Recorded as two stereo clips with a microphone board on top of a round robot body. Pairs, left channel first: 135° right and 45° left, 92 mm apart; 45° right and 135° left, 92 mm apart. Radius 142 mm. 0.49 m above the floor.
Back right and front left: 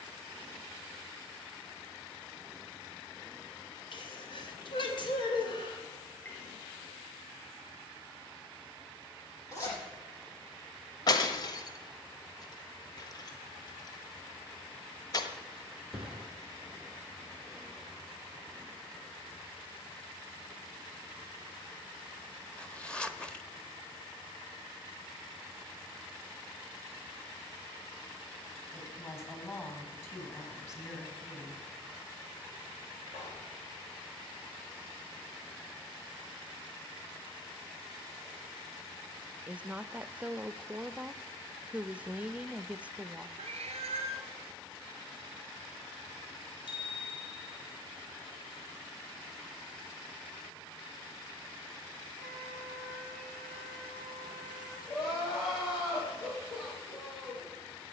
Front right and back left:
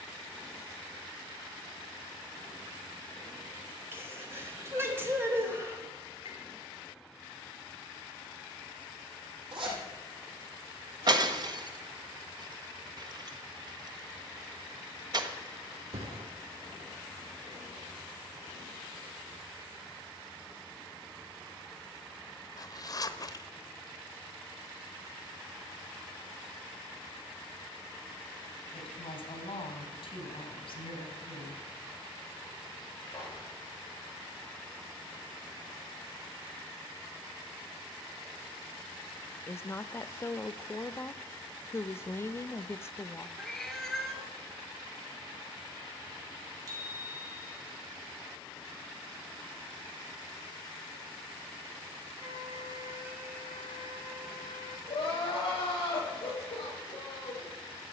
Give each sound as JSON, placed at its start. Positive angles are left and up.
{"t": 3.9, "sound": "a sneeze", "azimuth_deg": -165, "distance_m": 3.5}
{"t": 6.2, "sound": "tapping", "azimuth_deg": -70, "distance_m": 8.5}
{"t": 9.5, "sound": "a zipper", "azimuth_deg": 165, "distance_m": 7.5}
{"t": 11.1, "sound": "breaking glass", "azimuth_deg": 175, "distance_m": 1.5}
{"t": 15.9, "sound": "a thud", "azimuth_deg": 130, "distance_m": 3.5}
{"t": 22.6, "sound": "a zipper", "azimuth_deg": -60, "distance_m": 1.3}
{"t": 28.7, "sound": "a woman speaking", "azimuth_deg": -75, "distance_m": 4.0}
{"t": 33.1, "sound": "a pop", "azimuth_deg": -120, "distance_m": 9.5}
{"t": 39.5, "sound": "a woman speaking", "azimuth_deg": -15, "distance_m": 0.7}
{"t": 43.4, "sound": "a cat meowing", "azimuth_deg": 45, "distance_m": 0.7}
{"t": 46.7, "sound": "a bicycle bell", "azimuth_deg": -175, "distance_m": 4.5}
{"t": 52.2, "sound": "a flute", "azimuth_deg": 160, "distance_m": 6.0}
{"t": 54.9, "sound": "crying", "azimuth_deg": -90, "distance_m": 9.5}